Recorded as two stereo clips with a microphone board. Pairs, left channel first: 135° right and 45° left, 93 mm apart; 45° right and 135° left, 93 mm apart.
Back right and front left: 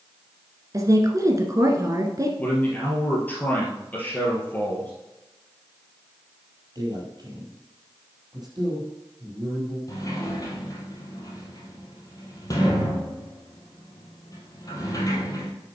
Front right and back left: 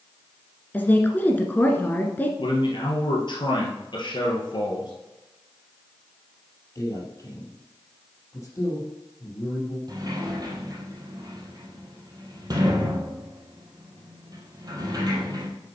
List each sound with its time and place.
0.7 s a woman speaking: 15° left, 1.6 m
2.4 s a man speaking: 65° right, 2.5 m
6.8 s a man speaking: 5° left, 4 m
9.9 s a sliding door: 175° left, 2 m